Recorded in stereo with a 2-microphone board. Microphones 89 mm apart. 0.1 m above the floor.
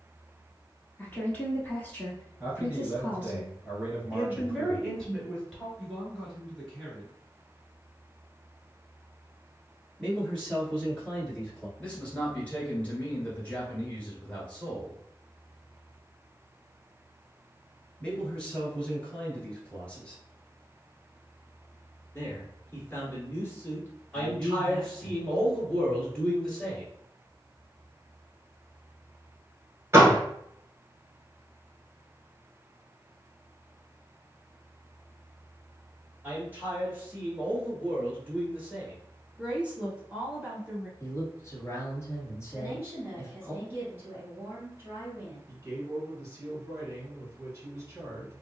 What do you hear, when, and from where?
1.0 s a woman speaking: 20° left (ahead or behind), 1.1 m
2.4 s a man speaking: 20° right (ahead or behind), 1.1 m
4.1 s a woman speaking: 5° left (ahead or behind), 1.7 m
5.8 s a man speaking: 5° left (ahead or behind), 1.1 m
10.0 s a man speaking: 10° left (ahead or behind), 1.4 m
11.8 s a man speaking: 15° left (ahead or behind), 1.5 m
18.0 s a man speaking: 10° left (ahead or behind), 1.4 m
22.1 s a man speaking: 20° left (ahead or behind), 1.5 m
24.1 s a man speaking: 5° left (ahead or behind), 1.8 m
29.9 s a door slam: 30° right (ahead or behind), 0.9 m
36.2 s a man speaking: 20° right (ahead or behind), 1.3 m
39.4 s a woman speaking: 15° right (ahead or behind), 1.1 m
41.0 s a man speaking: 30° left (ahead or behind), 1.2 m
42.5 s a woman speaking: 20° right (ahead or behind), 1.7 m
45.5 s a man speaking: 25° right (ahead or behind), 2.0 m